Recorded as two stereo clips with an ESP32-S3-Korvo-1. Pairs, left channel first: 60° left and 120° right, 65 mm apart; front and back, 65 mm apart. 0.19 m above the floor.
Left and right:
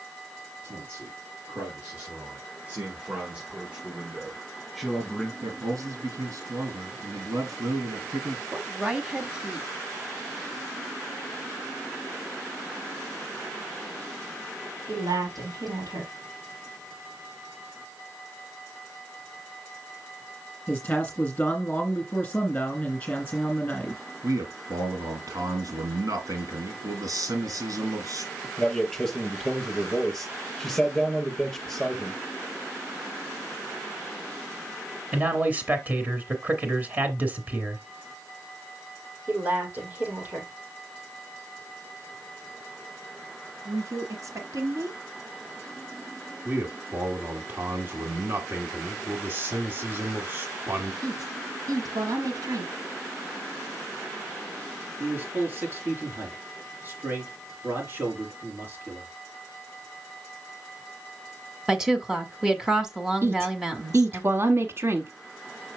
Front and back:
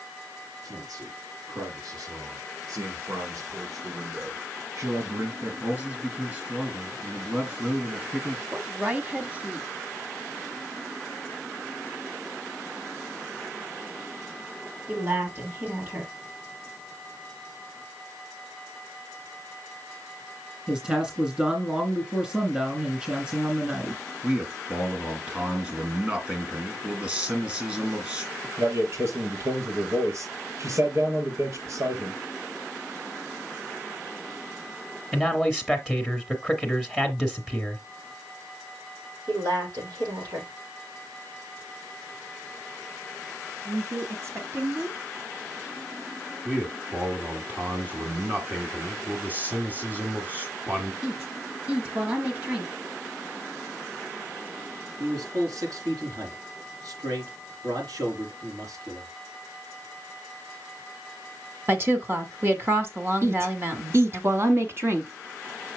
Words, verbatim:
Nancy, cried Missus Long, seeing Franz approach the window. Shall I drink? Their pulses became stronger, and the blood flowed in a thicker... What right had he? He laughed and hit at her. His task was done long before sundown and chancing on the night. We have fallen on times when nothing can equal the cynicism of... Not yet trusting the tones of her voice, she sat down on the bench beside him. And not only spectators, but cricketers had disappeared. He laughed and hit at her. Were you expecting me? We have fallen on times when nothing can equal the cynicism of sponge. Eat. Eat while I make drink. He was full six feet in height, straight, broad-shouldered, and muscular. By two o'clock, we had crossed the Long Eat. Valley Mountains. Eat while I make drink.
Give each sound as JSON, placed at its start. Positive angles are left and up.
{"t": 0.6, "sound": "a man speaking", "azimuth_deg": -170, "distance_m": 5.0}
{"t": 5.4, "sound": "a man speaking", "azimuth_deg": -120, "distance_m": 3.0}
{"t": 8.5, "sound": "a woman speaking", "azimuth_deg": -170, "distance_m": 1.2}
{"t": 14.9, "sound": "a woman speaking", "azimuth_deg": -130, "distance_m": 5.0}
{"t": 20.7, "sound": "a man speaking", "azimuth_deg": 120, "distance_m": 1.7}
{"t": 24.2, "sound": "a man speaking", "azimuth_deg": -120, "distance_m": 3.0}
{"t": 28.6, "sound": "a man speaking", "azimuth_deg": 145, "distance_m": 5.5}
{"t": 35.1, "sound": "a man speaking", "azimuth_deg": -100, "distance_m": 1.4}
{"t": 39.3, "sound": "a woman speaking", "azimuth_deg": 175, "distance_m": 6.0}
{"t": 43.6, "sound": "a woman speaking", "azimuth_deg": -145, "distance_m": 2.0}
{"t": 46.5, "sound": "a man speaking", "azimuth_deg": -135, "distance_m": 1.5}
{"t": 51.0, "sound": "a woman speaking", "azimuth_deg": -120, "distance_m": 3.0}
{"t": 55.0, "sound": "a man speaking", "azimuth_deg": -170, "distance_m": 4.0}
{"t": 61.7, "sound": "a woman speaking", "azimuth_deg": 165, "distance_m": 1.6}
{"t": 63.2, "sound": "a woman speaking", "azimuth_deg": -150, "distance_m": 1.5}